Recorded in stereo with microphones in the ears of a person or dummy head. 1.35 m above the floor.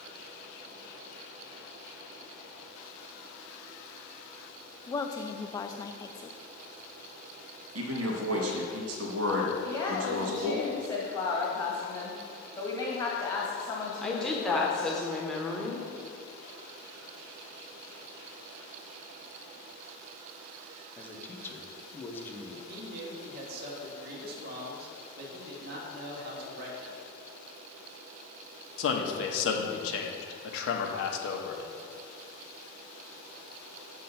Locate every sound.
4.9 s a woman speaking: 20° left (ahead or behind), 0.5 m
7.8 s a man speaking: 80° right, 1.7 m
9.5 s a woman speaking: 20° left (ahead or behind), 1.6 m
14.0 s a woman speaking: 5° left (ahead or behind), 1.0 m
21.0 s a man speaking: 15° left (ahead or behind), 0.9 m
22.7 s a man speaking: 60° right (ahead or behind), 1.7 m
28.8 s a man speaking: 80° left, 1.1 m